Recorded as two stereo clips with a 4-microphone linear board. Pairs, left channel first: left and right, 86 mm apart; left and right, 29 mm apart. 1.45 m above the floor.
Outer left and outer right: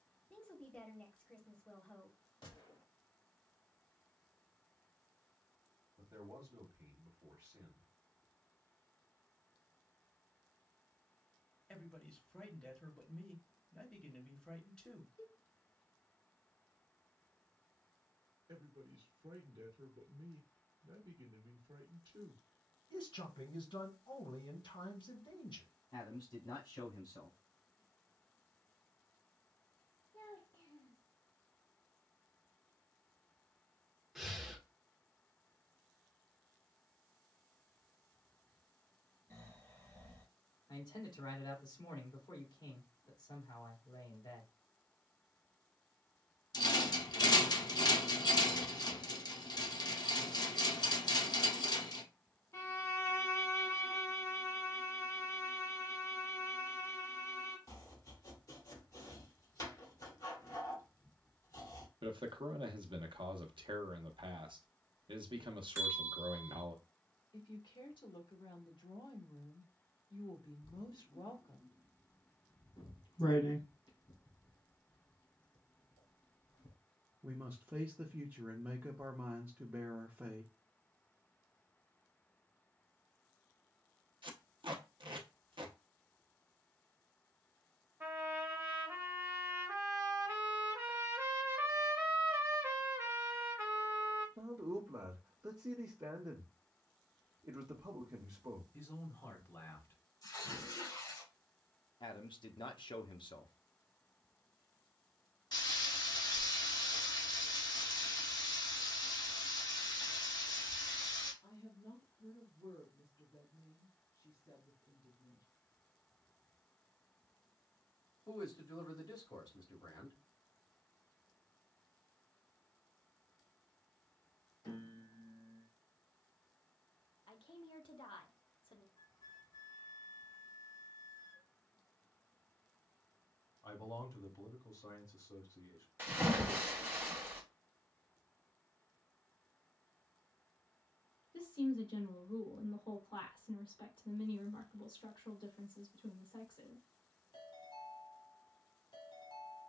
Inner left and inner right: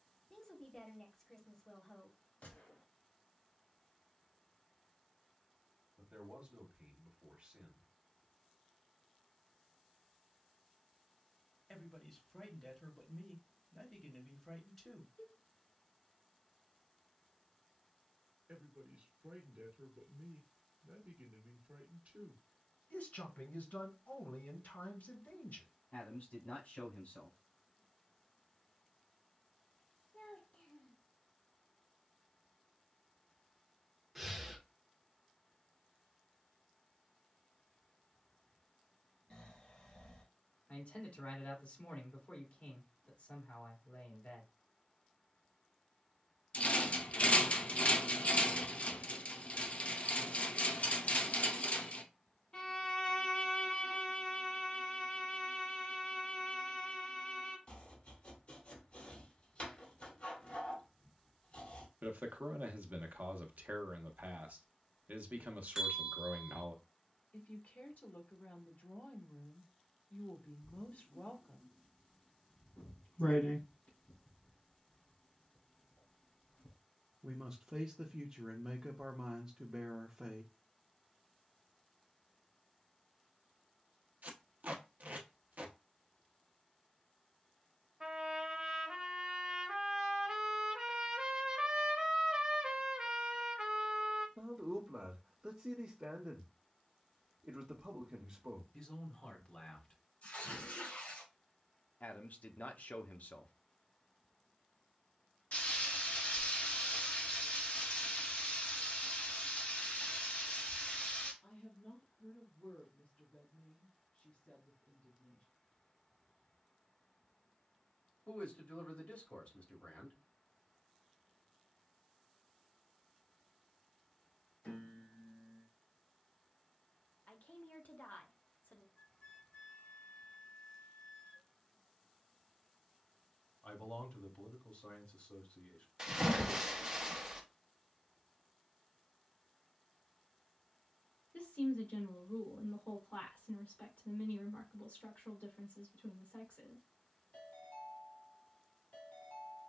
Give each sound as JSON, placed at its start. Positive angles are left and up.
{"t": 0.3, "sound": "a woman speaking", "side_deg": 15, "distance_m": 1.1}
{"t": 2.4, "sound": "a gunshot", "side_deg": 70, "distance_m": 1.6}
{"t": 6.0, "sound": "a man speaking", "side_deg": -45, "distance_m": 1.1}
{"t": 11.7, "sound": "a man speaking", "side_deg": 10, "distance_m": 1.1}
{"t": 15.2, "sound": "a cowbell", "side_deg": 50, "distance_m": 1.4}
{"t": 18.5, "sound": "a man speaking", "side_deg": -65, "distance_m": 0.9}
{"t": 22.9, "sound": "a man speaking", "side_deg": 80, "distance_m": 1.6}
{"t": 25.9, "sound": "a man speaking", "side_deg": 65, "distance_m": 3.0}
{"t": 30.1, "sound": "a child speaking", "side_deg": 60, "distance_m": 0.9}
{"t": 34.1, "sound": "breathing", "side_deg": -5, "distance_m": 0.7}
{"t": 39.3, "sound": "snoring", "side_deg": 35, "distance_m": 1.1}
{"t": 40.7, "sound": "a man speaking", "side_deg": 55, "distance_m": 1.6}
{"t": 46.5, "sound": "a rattle", "side_deg": 55, "distance_m": 0.5}
{"t": 52.5, "sound": "a violin", "side_deg": 35, "distance_m": 0.8}
{"t": 57.7, "sound": "chopping", "side_deg": 45, "distance_m": 1.8}
{"t": 62.0, "sound": "a man speaking", "side_deg": -75, "distance_m": 0.8}
{"t": 65.8, "sound": "a bell", "side_deg": -30, "distance_m": 1.2}
{"t": 67.3, "sound": "a woman speaking", "side_deg": 70, "distance_m": 1.4}
{"t": 70.6, "sound": "writing", "side_deg": 65, "distance_m": 3.0}
{"t": 77.2, "sound": "a man speaking", "side_deg": -20, "distance_m": 0.6}
{"t": 84.2, "sound": "tape being pulled", "side_deg": -75, "distance_m": 0.8}
{"t": 88.0, "sound": "a trumpet", "side_deg": -30, "distance_m": 0.9}
{"t": 94.4, "sound": "a man speaking", "side_deg": -40, "distance_m": 0.7}
{"t": 98.7, "sound": "a man speaking", "side_deg": 30, "distance_m": 1.3}
{"t": 100.2, "sound": "tearing paper", "side_deg": 55, "distance_m": 3.0}
{"t": 102.0, "sound": "a man speaking", "side_deg": 65, "distance_m": 0.6}
{"t": 105.5, "sound": "frying", "side_deg": 60, "distance_m": 1.9}
{"t": 111.4, "sound": "a woman speaking", "side_deg": 50, "distance_m": 2.5}
{"t": 118.3, "sound": "a man speaking", "side_deg": 55, "distance_m": 1.5}
{"t": 124.6, "sound": "a piano", "side_deg": 65, "distance_m": 2.0}
{"t": 127.3, "sound": "a woman speaking", "side_deg": 80, "distance_m": 0.9}
{"t": 129.0, "sound": "a flute", "side_deg": 50, "distance_m": 3.0}
{"t": 133.6, "sound": "a man speaking", "side_deg": 45, "distance_m": 1.4}
{"t": 136.0, "sound": "a splash", "side_deg": -25, "distance_m": 1.3}
{"t": 141.3, "sound": "a woman speaking", "side_deg": 70, "distance_m": 1.8}
{"t": 147.3, "sound": "a ringtone", "side_deg": 70, "distance_m": 2.5}